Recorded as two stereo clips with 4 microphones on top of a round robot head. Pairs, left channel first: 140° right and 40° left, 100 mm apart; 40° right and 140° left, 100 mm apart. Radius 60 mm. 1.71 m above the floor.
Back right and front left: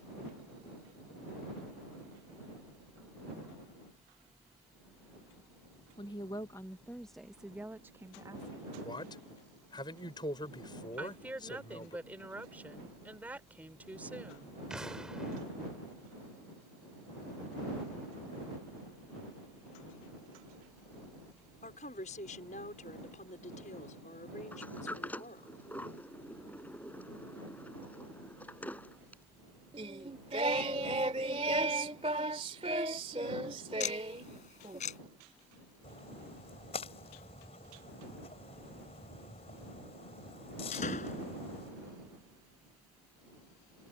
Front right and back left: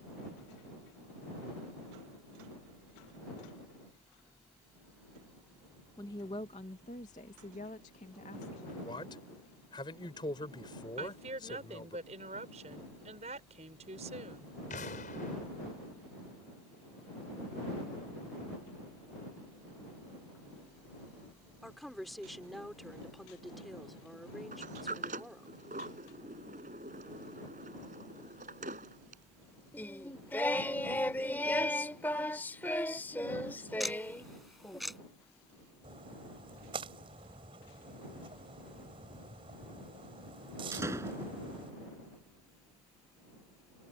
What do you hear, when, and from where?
6.0 s a woman speaking: 100° right; by 8.7 s 15° right
8.8 s a man speaking: 90° right
11.0 s a woman speaking: 115° left
14.7 s an explosion: 45° right
21.6 s a woman speaking: 130° right
24.5 s a sliding door: 145° left
29.7 s singing: 25° left
33.8 s ticking: 130° right
35.8 s a splash: 175° right
40.7 s a door slam: 155° right